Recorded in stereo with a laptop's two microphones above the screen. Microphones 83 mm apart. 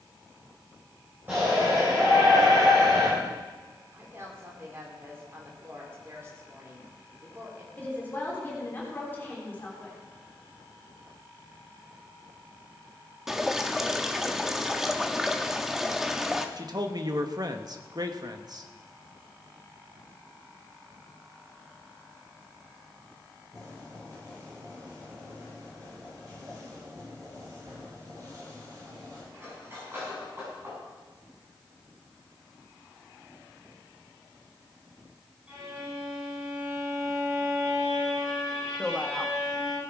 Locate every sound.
1.3 s a shout: 25° right (ahead or behind), 6 m
3.9 s a woman speaking: 30° right (ahead or behind), 3.5 m
7.8 s a woman speaking: 25° left (ahead or behind), 3.5 m
13.3 s dripping: 5° right (ahead or behind), 0.7 m
16.6 s a man speaking: 55° right (ahead or behind), 1.1 m
23.5 s boiling: 45° right (ahead or behind), 6 m
29.3 s cutlery clinking: 30° right (ahead or behind), 6 m
35.5 s a violin: 15° right (ahead or behind), 7.5 m
38.8 s a woman speaking: 5° left (ahead or behind), 1.2 m